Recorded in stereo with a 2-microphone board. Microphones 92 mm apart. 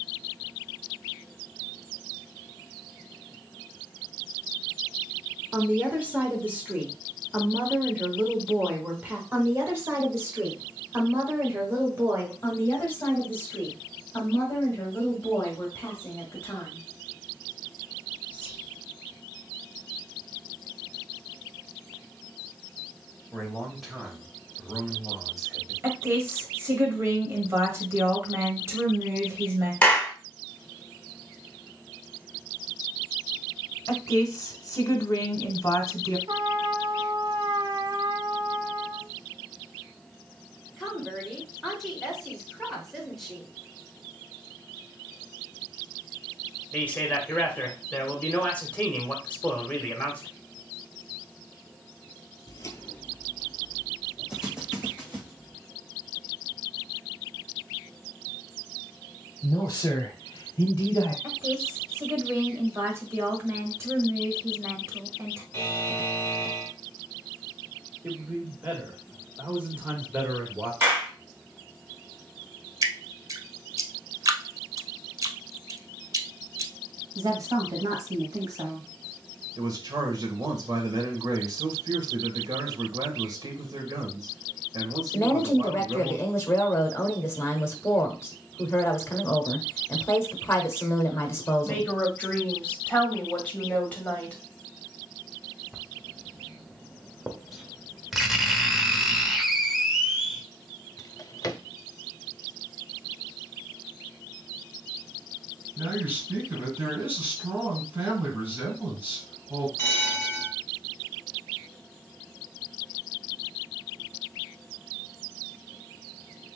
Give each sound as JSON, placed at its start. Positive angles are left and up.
{"t": 5.5, "sound": "a woman speaking", "side_deg": -20, "distance_m": 1.0}
{"t": 9.3, "sound": "a woman speaking", "side_deg": -30, "distance_m": 1.5}
{"t": 12.4, "sound": "a woman speaking", "side_deg": 25, "distance_m": 1.6}
{"t": 18.3, "sound": "whispering", "side_deg": -25, "distance_m": 3.0}
{"t": 23.3, "sound": "a man speaking", "side_deg": 0, "distance_m": 1.8}
{"t": 25.8, "sound": "a woman speaking", "side_deg": -30, "distance_m": 1.7}
{"t": 29.8, "sound": "a clap", "side_deg": 15, "distance_m": 1.2}
{"t": 33.9, "sound": "a woman speaking", "side_deg": 35, "distance_m": 0.9}
{"t": 36.3, "sound": "a trumpet", "side_deg": -55, "distance_m": 0.7}
{"t": 40.8, "sound": "a woman speaking", "side_deg": 5, "distance_m": 1.6}
{"t": 46.7, "sound": "a man speaking", "side_deg": 15, "distance_m": 1.5}
{"t": 52.5, "sound": "footsteps", "side_deg": 45, "distance_m": 0.5}
{"t": 59.4, "sound": "a man speaking", "side_deg": 40, "distance_m": 1.1}
{"t": 61.2, "sound": "a woman speaking", "side_deg": -30, "distance_m": 1.3}
{"t": 65.5, "sound": "a buzzer", "side_deg": 30, "distance_m": 1.4}
{"t": 68.0, "sound": "a man speaking", "side_deg": -20, "distance_m": 1.2}
{"t": 70.8, "sound": "a clap", "side_deg": -30, "distance_m": 3.0}
{"t": 72.8, "sound": "dripping", "side_deg": -45, "distance_m": 0.6}
{"t": 77.2, "sound": "a woman speaking", "side_deg": -40, "distance_m": 2.0}
{"t": 79.6, "sound": "a man speaking", "side_deg": -50, "distance_m": 1.3}
{"t": 85.1, "sound": "a woman speaking", "side_deg": 30, "distance_m": 1.0}
{"t": 91.7, "sound": "a woman speaking", "side_deg": 20, "distance_m": 1.5}
{"t": 95.7, "sound": "writing", "side_deg": -5, "distance_m": 0.8}
{"t": 101.0, "sound": "a drawer", "side_deg": 40, "distance_m": 0.5}
{"t": 105.8, "sound": "a man speaking", "side_deg": -25, "distance_m": 3.0}
{"t": 109.8, "sound": "a bell", "side_deg": 30, "distance_m": 1.6}